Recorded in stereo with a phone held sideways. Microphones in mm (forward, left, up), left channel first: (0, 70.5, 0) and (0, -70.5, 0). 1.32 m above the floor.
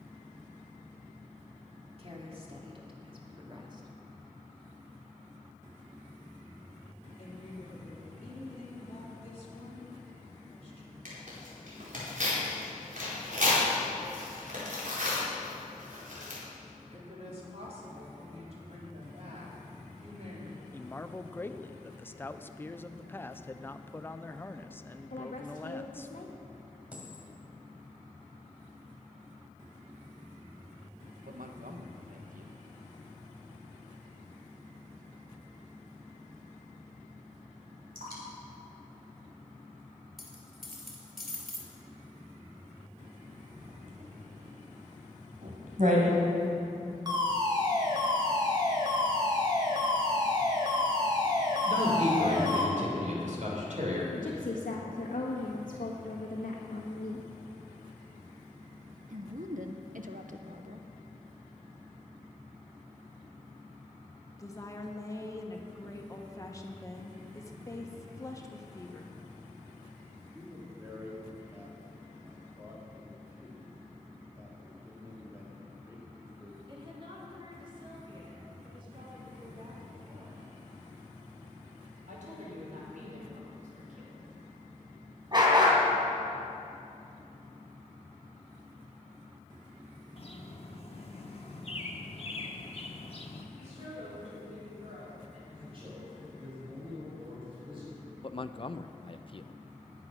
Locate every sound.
2.0 s a woman speaking: 45° right (ahead or behind), 3 m; by 3.9 s 30° right (ahead or behind), 2 m
7.2 s a woman speaking: 45° left (ahead or behind), 3.5 m
11.1 s tearing paper: 70° right (ahead or behind), 4.5 m
16.9 s a woman speaking: 50° right (ahead or behind), 3.5 m
20.7 s a man speaking: 15° left (ahead or behind), 0.5 m
25.1 s a woman speaking: 70° left (ahead or behind), 1.3 m
26.9 s a dropped coin: 10° right (ahead or behind), 2.5 m
31.2 s a man speaking: 75° right (ahead or behind), 1.1 m
38.0 s dripping: 85° right, 3 m
40.2 s a dropped coin: centre (ahead or behind), 3 m
43.6 s writing: 65° right (ahead or behind), 2.5 m
47.0 s a fire alarm: 30° right (ahead or behind), 1.9 m
51.6 s a man speaking: 60° right (ahead or behind), 4 m
54.1 s a woman speaking: 70° left (ahead or behind), 1.5 m
59.1 s a woman speaking: 70° right (ahead or behind), 0.9 m
64.4 s a woman speaking: 25° left (ahead or behind), 1.4 m
70.3 s a man speaking: 15° right (ahead or behind), 3 m
76.7 s a woman speaking: 35° right (ahead or behind), 3 m
82.1 s a woman speaking: 65° right (ahead or behind), 4.5 m
85.3 s a dog barking: 30° right (ahead or behind), 3 m
90.2 s a bird: 45° left (ahead or behind), 1.1 m
93.5 s a woman speaking: 45° right (ahead or behind), 4 m
95.5 s a man speaking: 40° right (ahead or behind), 6 m
98.2 s a man speaking: 40° left (ahead or behind), 0.6 m